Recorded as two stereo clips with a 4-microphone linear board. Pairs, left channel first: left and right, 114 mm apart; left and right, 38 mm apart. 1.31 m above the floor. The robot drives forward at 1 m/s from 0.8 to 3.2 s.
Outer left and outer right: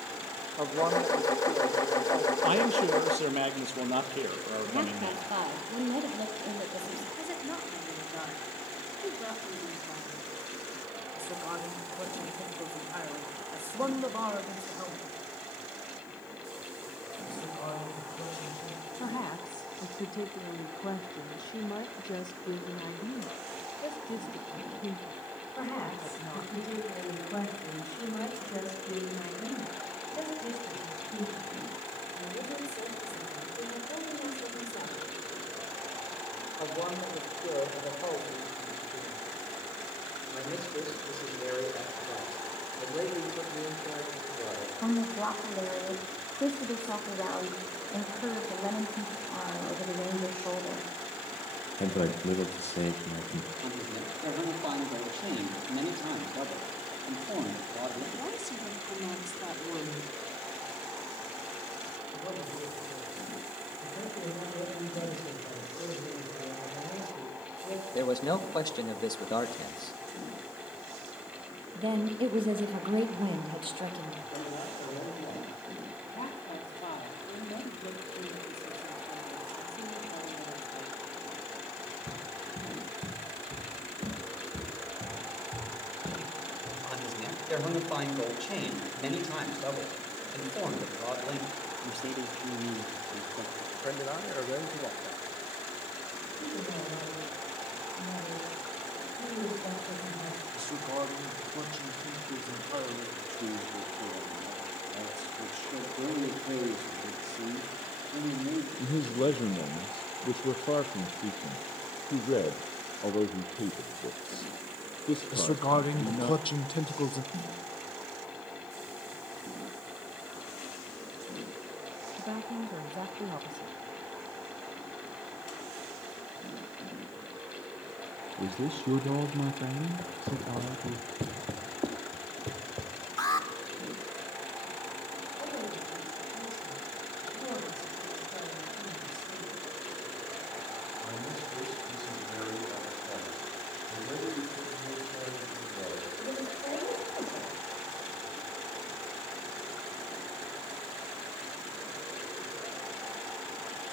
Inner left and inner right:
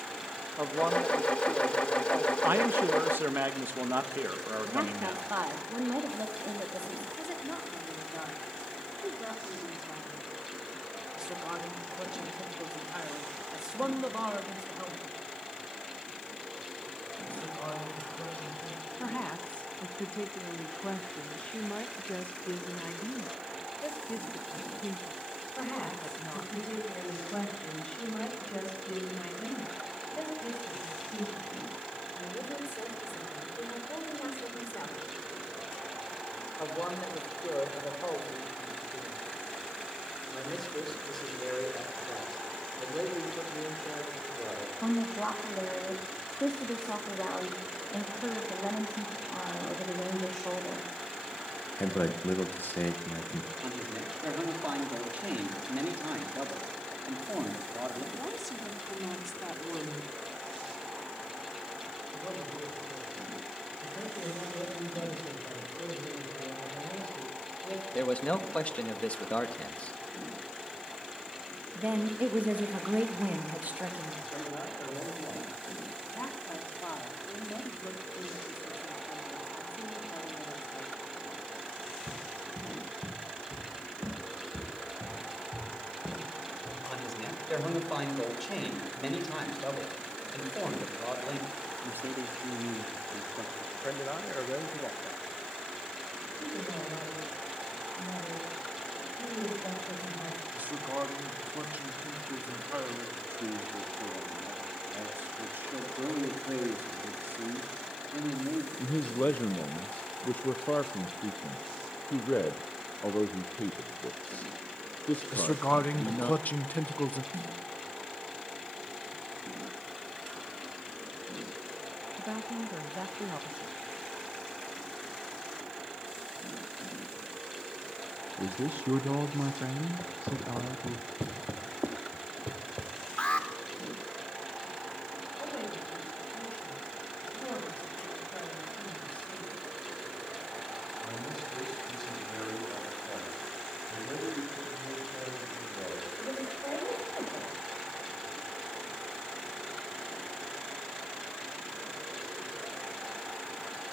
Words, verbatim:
of one. I am sure Sir Magnus will not care for our coming. Half past five. One might have looked in at the seat. Has it not been in the dark? Who brought you these ones? Mister Barney, what do you think of the Ireland? I swung the bar against the helmet. Perhaps, if particularly questioned, she might just bring an idea. If particularly Perhaps, not particularly questioned, she might just bring an idea. If particularly I wouldn't say something, but I told him myself himself. Of one that was good of a poetry. My mistress, Missus Mary F. West, had lately put me in charge of the water. On the block of the road, twisted herself around and curved a lemon-tinted arm over the ranger's shoulder. I had but little to say to my companion. There hung a fine gold chain, many times double, and formed a broad ring. Why does he want to pronounce that word? There was no question of this with Hortense. Then it was as if a great wind had struck him. On his neck there hung a fine gold chain, many times double, and formed a broad link. Friend and I are going to walk back. Mister Gordon, what do you think is entirely feasible for him? That's what's got early phase, it seems. In his leisure moments, which were far from frequent, he read, although he hated books. Disregarding the clutching tentacles of the back end are exactly opposite. Is this your dog, my friend? Said Arthur. My mistress, Missus Mary F. West, and later you put me in charge of the dog.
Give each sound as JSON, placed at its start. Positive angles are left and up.
{"t": 0.6, "sound": "a man speaking", "side_deg": -35, "distance_m": 1.4}
{"t": 2.4, "sound": "a man speaking", "side_deg": -75, "distance_m": 1.6}
{"t": 4.7, "sound": "a woman speaking", "side_deg": -90, "distance_m": 2.5}
{"t": 7.2, "sound": "a woman speaking", "side_deg": 0, "distance_m": 4.0}
{"t": 11.2, "sound": "a man speaking", "side_deg": -20, "distance_m": 3.0}
{"t": 17.3, "sound": "a man speaking", "side_deg": 45, "distance_m": 6.0}
{"t": 19.0, "sound": "a woman speaking", "side_deg": 35, "distance_m": 1.6}
{"t": 25.6, "sound": "a woman speaking", "side_deg": 25, "distance_m": 7.5}
{"t": 32.1, "sound": "a woman speaking", "side_deg": 85, "distance_m": 5.0}
{"t": 36.6, "sound": "a man speaking", "side_deg": 55, "distance_m": 3.5}
{"t": 40.3, "sound": "a man speaking", "side_deg": 10, "distance_m": 5.5}
{"t": 44.8, "sound": "a woman speaking", "side_deg": 15, "distance_m": 2.5}
{"t": 51.8, "sound": "a man speaking", "side_deg": 65, "distance_m": 1.4}
{"t": 53.6, "sound": "a man speaking", "side_deg": -50, "distance_m": 3.5}
{"t": 58.1, "sound": "a woman speaking", "side_deg": 0, "distance_m": 3.5}
{"t": 62.1, "sound": "a man speaking", "side_deg": 35, "distance_m": 6.5}
{"t": 68.0, "sound": "a man speaking", "side_deg": 35, "distance_m": 1.5}
{"t": 71.8, "sound": "a woman speaking", "side_deg": -50, "distance_m": 2.0}
{"t": 74.2, "sound": "a man speaking", "side_deg": 60, "distance_m": 4.0}
{"t": 76.1, "sound": "a woman speaking", "side_deg": 70, "distance_m": 3.0}
{"t": 82.1, "sound": "footsteps", "side_deg": -55, "distance_m": 5.0}
{"t": 86.8, "sound": "a man speaking", "side_deg": 0, "distance_m": 4.5}
{"t": 91.8, "sound": "a man speaking", "side_deg": -80, "distance_m": 2.5}
{"t": 93.7, "sound": "a man speaking", "side_deg": 25, "distance_m": 1.4}
{"t": 96.4, "sound": "a woman speaking", "side_deg": 55, "distance_m": 6.5}
{"t": 100.5, "sound": "a man speaking", "side_deg": -55, "distance_m": 2.5}
{"t": 103.2, "sound": "a man speaking", "side_deg": -75, "distance_m": 2.5}
{"t": 108.8, "sound": "a man speaking", "side_deg": 50, "distance_m": 0.7}
{"t": 115.3, "sound": "a man speaking", "side_deg": 45, "distance_m": 0.9}
{"t": 117.3, "sound": "a snare drum", "side_deg": -85, "distance_m": 5.5}
{"t": 122.2, "sound": "a woman speaking", "side_deg": -40, "distance_m": 0.9}
{"t": 128.4, "sound": "a man speaking", "side_deg": -65, "distance_m": 1.0}
{"t": 130.0, "sound": "footsteps", "side_deg": -50, "distance_m": 4.0}
{"t": 133.2, "sound": "an alarm", "side_deg": 35, "distance_m": 2.0}
{"t": 135.4, "sound": "a woman speaking", "side_deg": 40, "distance_m": 7.5}
{"t": 141.0, "sound": "a man speaking", "side_deg": 5, "distance_m": 6.0}
{"t": 146.2, "sound": "a woman speaking", "side_deg": 85, "distance_m": 7.5}